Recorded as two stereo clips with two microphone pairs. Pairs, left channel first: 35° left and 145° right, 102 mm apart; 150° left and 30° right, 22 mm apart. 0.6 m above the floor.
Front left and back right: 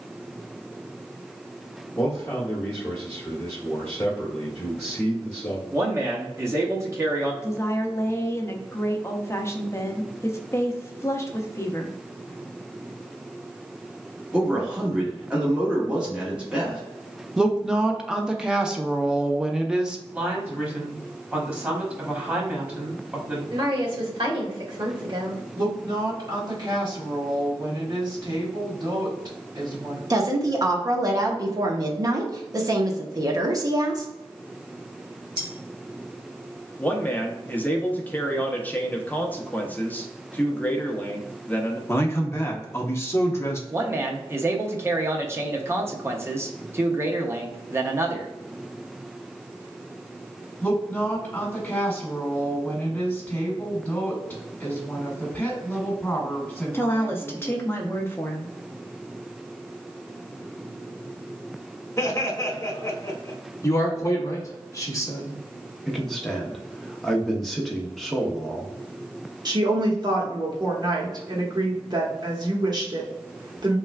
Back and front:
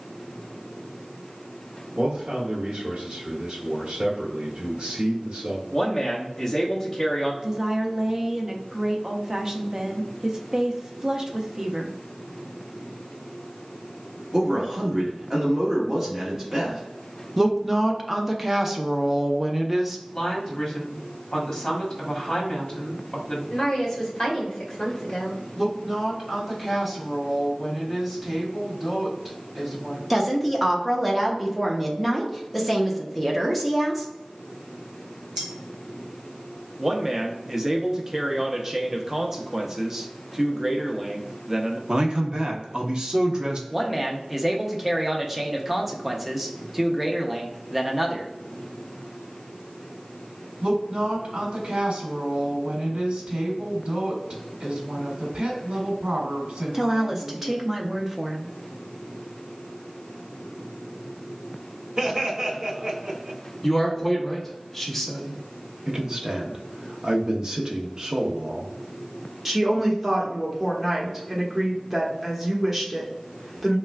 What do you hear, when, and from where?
2.0 s a man speaking: 30° right, 1.1 m
5.7 s a man speaking: 160° right, 0.7 m
7.4 s a woman speaking: 5° right, 0.7 m
14.3 s a man speaking: 75° right, 1.4 m
17.4 s a woman speaking: 75° right, 0.5 m
20.1 s a woman speaking: 155° left, 1.3 m
23.5 s a woman speaking: 170° right, 1.5 m
25.6 s a woman speaking: 115° right, 1.8 m
30.1 s a woman speaking: 115° right, 0.8 m
35.4 s cutlery clinking: 100° right, 1.4 m
36.8 s a man speaking: 5° right, 0.7 m
41.9 s a man speaking: 20° right, 0.8 m
43.7 s a man speaking: 105° right, 0.6 m
50.6 s a woman speaking: 35° right, 1.6 m
56.7 s a woman speaking: 15° left, 0.6 m
62.0 s laughter: 20° right, 1.2 m
63.6 s a man speaking: 80° left, 1.0 m
65.9 s a man speaking: 50° right, 0.8 m
69.5 s a woman speaking: 110° right, 1.2 m